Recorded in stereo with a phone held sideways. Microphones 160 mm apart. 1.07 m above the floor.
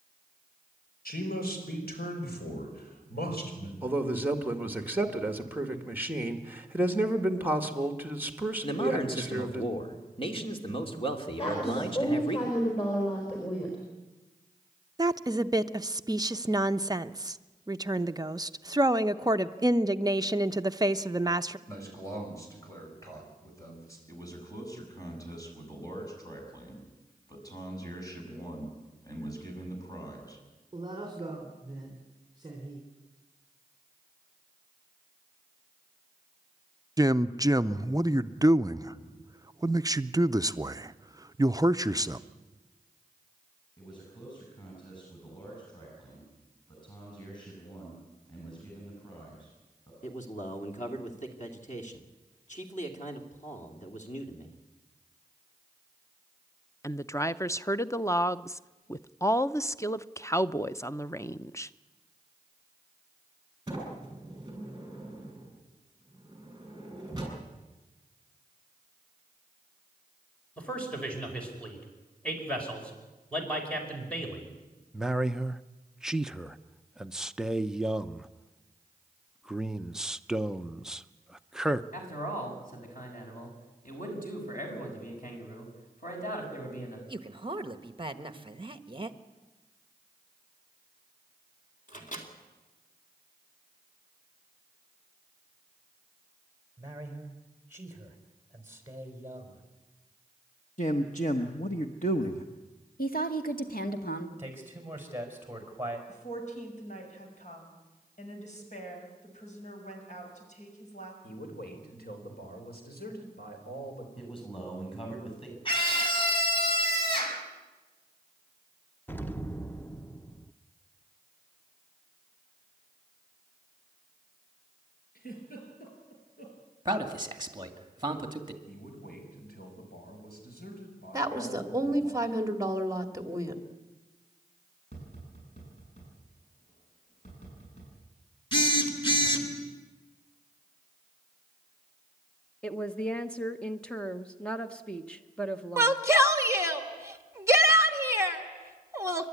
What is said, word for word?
She must be turned for, must. Although the Zeppelin was accepted as a perfect machine, it has never been possible to disperse the, the modern system of war. Nations the most wealthy are obliged to have... That is a bit of specious nonsense, returned the ghost, throwing a quart of indignation into the face of the master. Nice glums, declared Tot with emphasis. It was a closer contest with a large triplane, but Ton's airship won and was given the prize. Let us go, then, said he. Jim, Jim, what are you doing? What makes you do this way? You'll hurt yourself. It was a closer contest with a large triplane, but Tom's airship won and was given the prize. It was low and covered with thick vegetation, chiefly a kind of palm that was new to me. And the drivers herded the logs with all the skill of cowboys on the range. The first division of his fleet, eight vessels, led by Captain Bailey. Marry her, cheat her, and stay young. Green stones, a curse. After all, said the kind animal, it wouldn't do for everyone to be a kangaroo, for I doubt if there would be enough. You can hardly be bad enough for that yet. Marry her, cheat her, and stay young. Jim, Jim, what are you doing? He thought he could depend upon. Takes two more steps toward quiet. The fourteenth night had come, and in despair, the prisoner went out to take his last. He would wait until the bar was deserted by all but. It was low and covered with thick. Proud of this exploit, Vampa took the. He would wait until the bar was deserted by. That was the only five hundred dollar lot that went. It was the answer in terms, not of speech, but of law. We'll kill you! Get out here! We'll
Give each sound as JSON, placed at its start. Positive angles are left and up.
{"t": 1.1, "sound": "a man speaking", "side_deg": 70, "distance_m": 5.5}
{"t": 3.8, "sound": "a man speaking", "side_deg": -10, "distance_m": 2.0}
{"t": 8.6, "sound": "a man speaking", "side_deg": 35, "distance_m": 2.5}
{"t": 11.4, "sound": "a woman speaking", "side_deg": 40, "distance_m": 5.0}
{"t": 15.0, "sound": "a woman speaking", "side_deg": -25, "distance_m": 0.7}
{"t": 21.7, "sound": "a man speaking", "side_deg": 20, "distance_m": 7.0}
{"t": 24.1, "sound": "a man speaking", "side_deg": 25, "distance_m": 6.5}
{"t": 30.7, "sound": "a man speaking", "side_deg": -25, "distance_m": 3.5}
{"t": 37.0, "sound": "a man speaking", "side_deg": -20, "distance_m": 0.5}
{"t": 43.8, "sound": "a man speaking", "side_deg": 30, "distance_m": 6.5}
{"t": 50.0, "sound": "a man speaking", "side_deg": 50, "distance_m": 2.5}
{"t": 56.8, "sound": "a woman speaking", "side_deg": 20, "distance_m": 0.6}
{"t": 63.7, "sound": "a sliding door", "side_deg": -20, "distance_m": 8.0}
{"t": 70.6, "sound": "a man speaking", "side_deg": 10, "distance_m": 5.0}
{"t": 74.9, "sound": "a man speaking", "side_deg": -5, "distance_m": 0.7}
{"t": 81.9, "sound": "a man speaking", "side_deg": 60, "distance_m": 6.5}
{"t": 87.1, "sound": "a man speaking", "side_deg": -30, "distance_m": 1.2}
{"t": 91.9, "sound": "a microwave", "side_deg": 55, "distance_m": 3.0}
{"t": 96.8, "sound": "a man speaking", "side_deg": -15, "distance_m": 4.0}
{"t": 100.8, "sound": "a man speaking", "side_deg": 50, "distance_m": 1.1}
{"t": 103.0, "sound": "a woman speaking", "side_deg": 65, "distance_m": 2.0}
{"t": 104.4, "sound": "a man speaking", "side_deg": -15, "distance_m": 5.0}
{"t": 106.1, "sound": "a woman speaking", "side_deg": 50, "distance_m": 6.0}
{"t": 111.2, "sound": "a man speaking", "side_deg": 80, "distance_m": 4.5}
{"t": 114.2, "sound": "a man speaking", "side_deg": 35, "distance_m": 8.0}
{"t": 115.7, "sound": "a scream", "side_deg": 35, "distance_m": 6.0}
{"t": 119.1, "sound": "an explosion", "side_deg": 10, "distance_m": 0.7}
{"t": 125.2, "sound": "a giggle", "side_deg": 65, "distance_m": 5.5}
{"t": 126.8, "sound": "a man speaking", "side_deg": -25, "distance_m": 2.5}
{"t": 128.7, "sound": "a man speaking", "side_deg": 80, "distance_m": 6.0}
{"t": 131.1, "sound": "a woman speaking", "side_deg": -20, "distance_m": 1.9}
{"t": 134.9, "sound": "tapping", "side_deg": 50, "distance_m": 8.0}
{"t": 138.5, "sound": "a phone buzzing", "side_deg": 30, "distance_m": 2.5}
{"t": 142.6, "sound": "a woman speaking", "side_deg": 10, "distance_m": 1.2}
{"t": 145.8, "sound": "a shout", "side_deg": -15, "distance_m": 1.6}